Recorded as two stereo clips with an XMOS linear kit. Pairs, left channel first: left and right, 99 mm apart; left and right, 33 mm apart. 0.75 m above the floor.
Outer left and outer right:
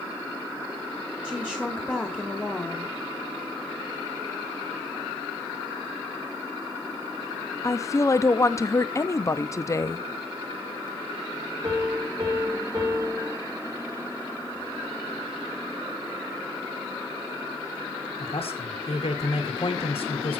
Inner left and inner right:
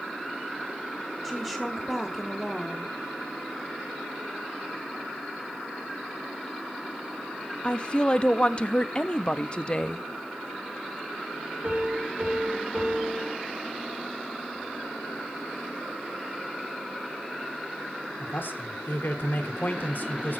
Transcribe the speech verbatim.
She shrunk back in alarm. I feel I don't want to hurt anybody today. Thus, eager to make acquaintance with this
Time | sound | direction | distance
1.2 | a woman speaking | 10° left (ahead or behind) | 1.6 m
7.6 | a woman speaking | 30° left (ahead or behind) | 0.6 m
11.6 | a piano | 35° right (ahead or behind) | 3.5 m
18.2 | a man speaking | 65° left (ahead or behind) | 1.9 m